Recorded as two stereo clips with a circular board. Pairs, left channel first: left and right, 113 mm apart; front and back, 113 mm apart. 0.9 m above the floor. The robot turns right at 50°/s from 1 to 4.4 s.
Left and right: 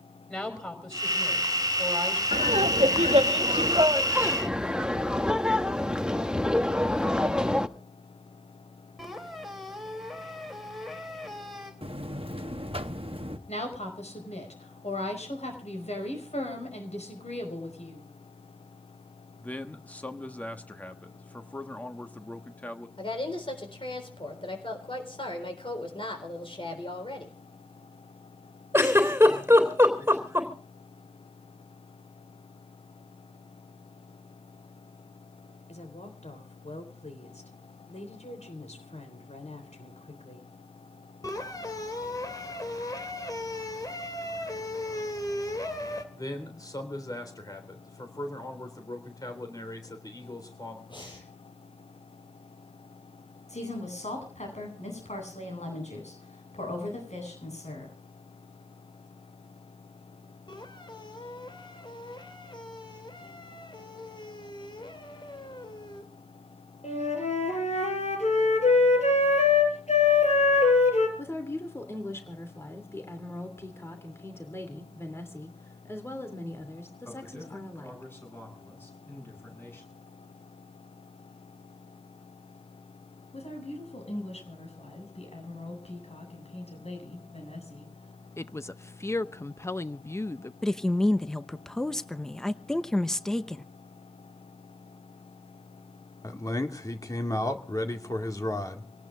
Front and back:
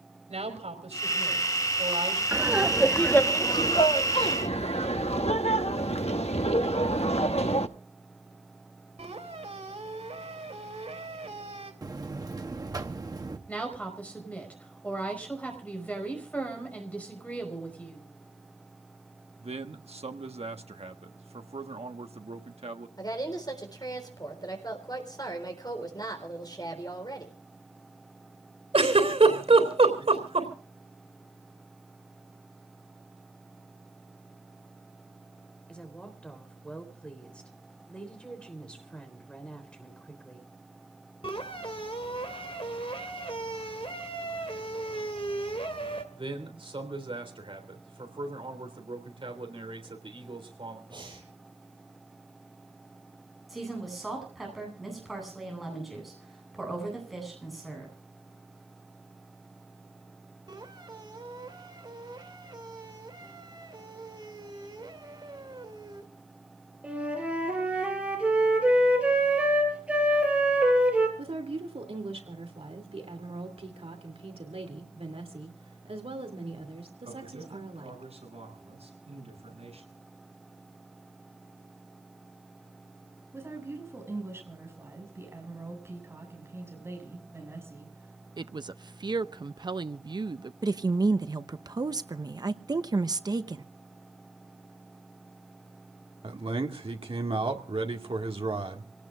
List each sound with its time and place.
0.3 s a woman speaking: 175° left, 5 m; by 2.2 s 125° right, 5 m
2.3 s laughter: 110° right, 1.1 m; by 7.7 s 10° right, 1.1 m
9.0 s a squeak: straight behind, 3 m
11.8 s a buzzer: 125° right, 0.9 m
13.5 s a woman speaking: 80° left, 5 m
19.4 s a man speaking: 165° left, 1.4 m
23.0 s a woman speaking: 50° left, 4 m
28.7 s a giggle: 160° right, 3.5 m
35.7 s a woman speaking: 80° left, 3.5 m
41.2 s a squeak: 35° left, 2.5 m
46.1 s a man speaking: 145° left, 3.5 m
50.9 s breathing: 135° left, 9 m
53.5 s a woman speaking: 90° left, 9.5 m
60.5 s a squeak: 135° left, 2.5 m
66.8 s a flute: 100° left, 4.5 m
71.2 s a woman speaking: 155° left, 3 m
77.0 s a man speaking: 160° left, 8.5 m
83.3 s a woman speaking: 115° left, 7 m
88.4 s a woman speaking: 150° left, 0.5 m
90.6 s a woman speaking: 170° left, 0.8 m
96.2 s a man speaking: 150° left, 1.9 m